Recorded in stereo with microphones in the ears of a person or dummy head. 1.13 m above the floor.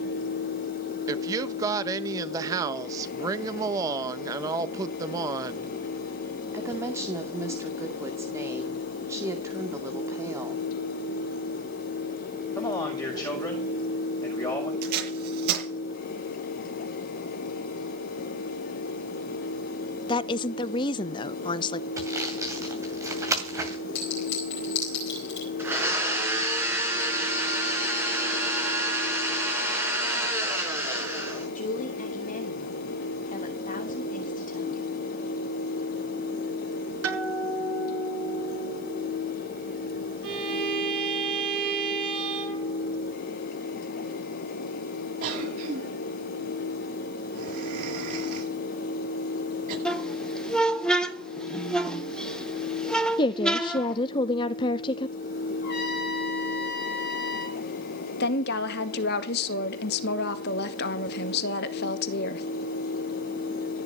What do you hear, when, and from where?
1.1 s a woman speaking: 20° right (ahead or behind), 1.2 m
6.5 s a woman speaking: 15° right (ahead or behind), 2 m
12.6 s a man speaking: 15° left (ahead or behind), 5 m
14.8 s tape being pulled: 55° right (ahead or behind), 9 m
20.1 s a woman speaking: 25° left (ahead or behind), 0.5 m
22.0 s sawing: 15° right (ahead or behind), 2.5 m
23.9 s a clink: 60° left (ahead or behind), 4.5 m
25.6 s a blender: 15° right (ahead or behind), 3 m
31.6 s a woman speaking: 40° left (ahead or behind), 2.5 m
37.0 s a guitar: 80° right, 10 m
40.2 s a violin: 85° right, 7 m
45.2 s a cough: 50° right (ahead or behind), 9 m
49.9 s a squeak: 5° left (ahead or behind), 1.0 m
53.2 s a woman speaking: 30° left (ahead or behind), 0.5 m
55.6 s a trumpet: 55° left (ahead or behind), 3.5 m
58.2 s a woman speaking: 60° left (ahead or behind), 1.7 m